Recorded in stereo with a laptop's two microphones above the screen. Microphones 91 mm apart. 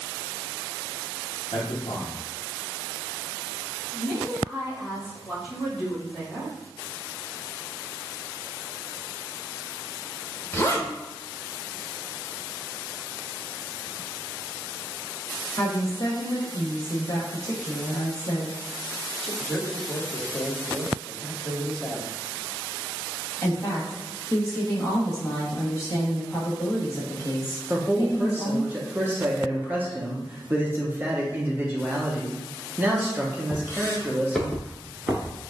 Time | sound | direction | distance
1.5 | a man speaking | 60° left (ahead or behind) | 1.4 m
3.9 | a woman speaking | 15° left (ahead or behind) | 2 m
10.5 | a zipper | 30° left (ahead or behind) | 0.8 m
15.6 | a woman speaking | 40° left (ahead or behind) | 0.9 m
19.2 | a man speaking | 5° left (ahead or behind) | 1.7 m
23.4 | a woman speaking | 35° left (ahead or behind) | 1.3 m
27.7 | a man speaking | 20° right (ahead or behind) | 0.9 m
33.5 | footsteps | 40° left (ahead or behind) | 1.2 m